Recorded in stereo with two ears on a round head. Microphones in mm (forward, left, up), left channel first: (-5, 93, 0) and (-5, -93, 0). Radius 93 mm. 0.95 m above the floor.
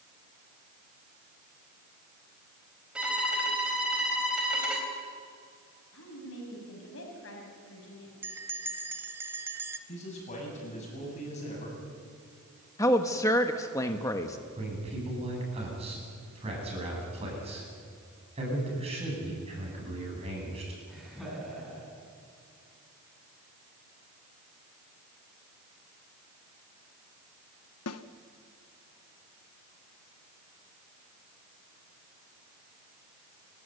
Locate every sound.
3.0 s a violin: 5° right (ahead or behind), 4.5 m
5.9 s a woman speaking: 70° left (ahead or behind), 6 m
8.2 s a bell: 10° right (ahead or behind), 1.1 m
9.9 s a man speaking: 35° left (ahead or behind), 8 m
12.8 s a woman speaking: 15° left (ahead or behind), 1.2 m
14.6 s a man speaking: 30° right (ahead or behind), 9 m
20.9 s laughter: centre (ahead or behind), 8 m
27.9 s a snare drum: 85° left, 1.0 m